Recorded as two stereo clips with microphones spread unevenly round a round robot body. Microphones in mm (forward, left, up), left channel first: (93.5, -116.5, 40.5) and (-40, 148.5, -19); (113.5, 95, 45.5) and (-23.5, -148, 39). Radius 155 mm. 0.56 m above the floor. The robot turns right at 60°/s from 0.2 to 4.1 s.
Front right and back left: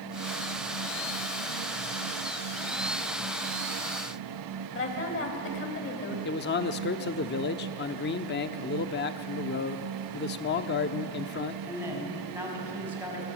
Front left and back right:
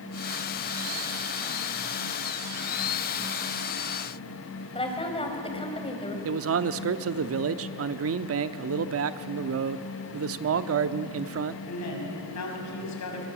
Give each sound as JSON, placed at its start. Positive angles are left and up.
{"t": 4.8, "sound": "a woman speaking", "azimuth_deg": -10, "distance_m": 3.5}
{"t": 6.2, "sound": "a man speaking", "azimuth_deg": -120, "distance_m": 0.8}
{"t": 11.7, "sound": "a man speaking", "azimuth_deg": 35, "distance_m": 4.5}